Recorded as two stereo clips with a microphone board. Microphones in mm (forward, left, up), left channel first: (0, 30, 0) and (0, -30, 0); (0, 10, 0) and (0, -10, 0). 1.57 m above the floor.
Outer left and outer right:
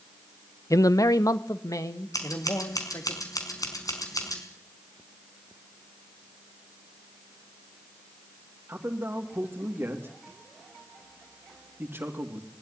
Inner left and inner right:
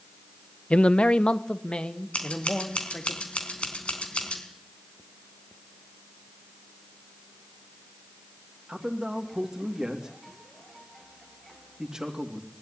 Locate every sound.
0.7 s a man speaking: 60° left (ahead or behind), 0.6 m; by 3.1 s 55° left (ahead or behind), 3.5 m
2.1 s scissors: 75° left (ahead or behind), 5 m
8.7 s a man speaking: 40° right (ahead or behind), 2.5 m